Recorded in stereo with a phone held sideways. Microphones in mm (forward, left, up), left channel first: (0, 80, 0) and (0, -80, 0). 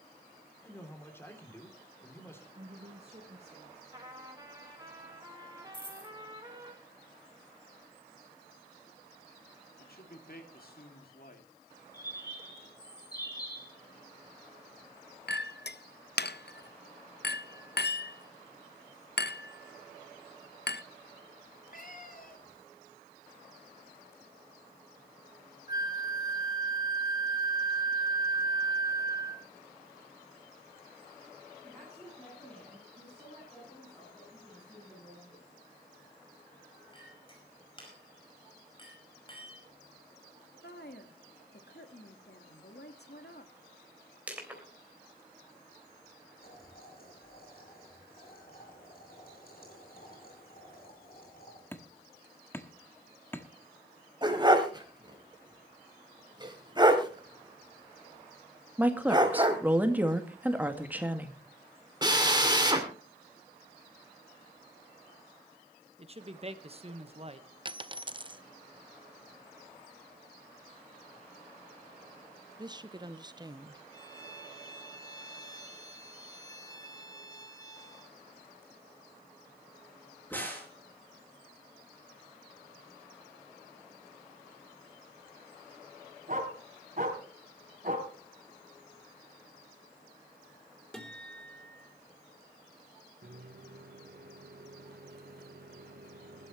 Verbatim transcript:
I know how much I can do, but you must under those circumstances. It should be baked as soon as light. Went up. My clerks, Roland York and Arthur Channing. It should be baked as soon as light. This you could understand.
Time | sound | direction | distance
0.6 | a man speaking | 15° left (ahead or behind) | 3 m
2.5 | a woman speaking | 40° right (ahead or behind) | 2.0 m
3.9 | a trumpet | 25° right (ahead or behind) | 4 m
5.7 | a dropped coin | 30° left (ahead or behind) | 1.9 m
9.8 | a man speaking | 65° left (ahead or behind) | 2.5 m
11.9 | a bird | 20° left (ahead or behind) | 4 m
15.3 | a clink | 80° left | 0.5 m
21.7 | a cat meowing | 55° left (ahead or behind) | 2 m
25.7 | a flute | 25° right (ahead or behind) | 1.0 m
31.6 | a woman speaking | 5° left (ahead or behind) | 9 m
36.9 | a clink | 30° left (ahead or behind) | 5.5 m
40.6 | a woman speaking | 80° left | 1.7 m
44.3 | crushing | 10° right (ahead or behind) | 3.5 m
46.4 | boiling | 60° left (ahead or behind) | 9.5 m
51.7 | hammering | 15° left (ahead or behind) | 1.4 m
54.2 | a dog barking | 25° right (ahead or behind) | 2 m
58.8 | a woman speaking | 10° right (ahead or behind) | 1.9 m
62.0 | a drill | 25° right (ahead or behind) | 2.5 m
66.0 | a man speaking | 35° right (ahead or behind) | 1.2 m
67.7 | a dropped coin | 30° right (ahead or behind) | 0.6 m
72.6 | a woman speaking | 25° right (ahead or behind) | 0.7 m
73.9 | a violin | 20° left (ahead or behind) | 1.1 m
80.3 | a crack | 10° left (ahead or behind) | 6 m
86.3 | a dog barking | 50° right (ahead or behind) | 3.5 m
90.9 | a guitar | 5° left (ahead or behind) | 3 m
93.2 | a microwave | 65° right (ahead or behind) | 1.0 m